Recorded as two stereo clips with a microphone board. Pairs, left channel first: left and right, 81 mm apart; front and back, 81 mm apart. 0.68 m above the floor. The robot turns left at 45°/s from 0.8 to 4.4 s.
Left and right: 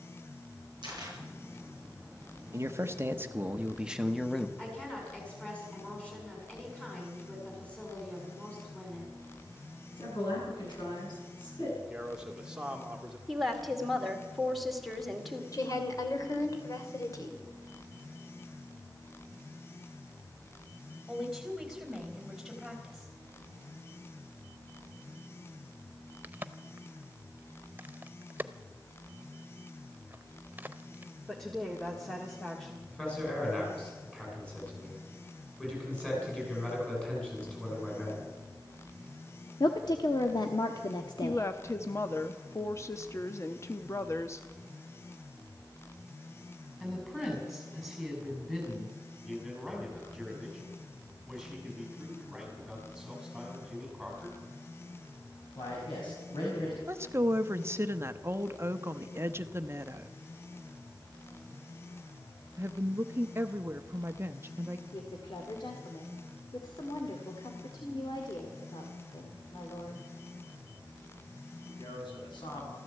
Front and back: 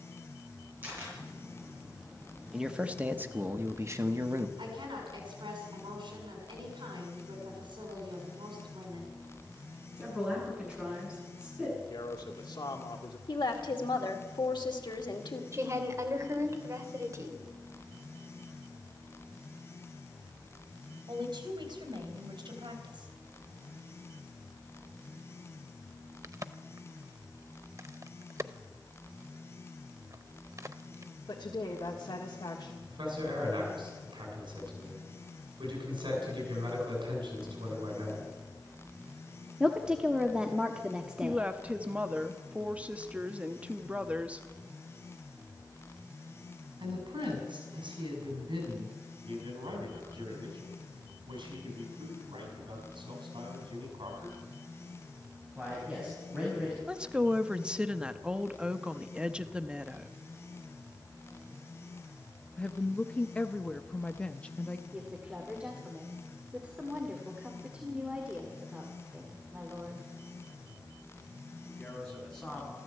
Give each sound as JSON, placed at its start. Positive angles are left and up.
{"t": 0.8, "sound": "a camera shutter", "azimuth_deg": -115, "distance_m": 7.0}
{"t": 2.5, "sound": "a man speaking", "azimuth_deg": -100, "distance_m": 1.0}
{"t": 4.6, "sound": "a woman speaking", "azimuth_deg": 165, "distance_m": 6.0}
{"t": 10.0, "sound": "a woman speaking", "azimuth_deg": 100, "distance_m": 8.0}
{"t": 11.8, "sound": "a man speaking", "azimuth_deg": -10, "distance_m": 2.0}
{"t": 13.3, "sound": "a woman speaking", "azimuth_deg": 0, "distance_m": 2.0}
{"t": 15.5, "sound": "a woman speaking", "azimuth_deg": 130, "distance_m": 2.5}
{"t": 21.1, "sound": "a woman speaking", "azimuth_deg": 180, "distance_m": 4.0}
{"t": 26.2, "sound": "a crack", "azimuth_deg": -150, "distance_m": 0.5}
{"t": 31.3, "sound": "a woman speaking", "azimuth_deg": 5, "distance_m": 1.6}
{"t": 32.9, "sound": "a man speaking", "azimuth_deg": 170, "distance_m": 7.0}
{"t": 39.6, "sound": "a woman speaking", "azimuth_deg": 105, "distance_m": 1.0}
{"t": 41.2, "sound": "a woman speaking", "azimuth_deg": 115, "distance_m": 0.7}
{"t": 46.8, "sound": "a woman speaking", "azimuth_deg": 175, "distance_m": 5.5}
{"t": 49.3, "sound": "a man speaking", "azimuth_deg": 180, "distance_m": 5.0}
{"t": 55.5, "sound": "a man speaking", "azimuth_deg": 100, "distance_m": 4.5}
{"t": 56.9, "sound": "a woman speaking", "azimuth_deg": -110, "distance_m": 0.6}
{"t": 62.6, "sound": "a woman speaking", "azimuth_deg": -65, "distance_m": 0.6}
{"t": 64.9, "sound": "a woman speaking", "azimuth_deg": 105, "distance_m": 1.8}
{"t": 71.7, "sound": "a man speaking", "azimuth_deg": 80, "distance_m": 5.5}